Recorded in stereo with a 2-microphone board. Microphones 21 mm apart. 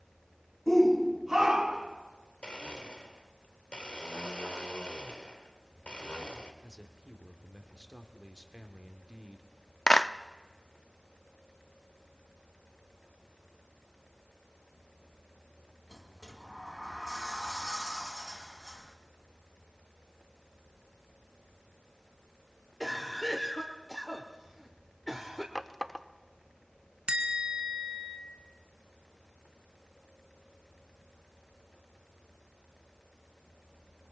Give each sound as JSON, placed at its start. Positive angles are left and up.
{"t": 0.7, "sound": "a shout", "side_deg": 20, "distance_m": 1.2}
{"t": 2.4, "sound": "a blender", "side_deg": 55, "distance_m": 1.5}
{"t": 6.6, "sound": "a man speaking", "side_deg": -30, "distance_m": 1.9}
{"t": 9.9, "sound": "a clap", "side_deg": 40, "distance_m": 0.5}
{"t": 15.9, "sound": "a sliding door", "side_deg": 10, "distance_m": 2.5}
{"t": 22.8, "sound": "a cough", "side_deg": -5, "distance_m": 1.8}
{"t": 25.6, "sound": "a running tap", "side_deg": 0, "distance_m": 0.8}
{"t": 27.1, "sound": "a bell", "side_deg": -55, "distance_m": 2.0}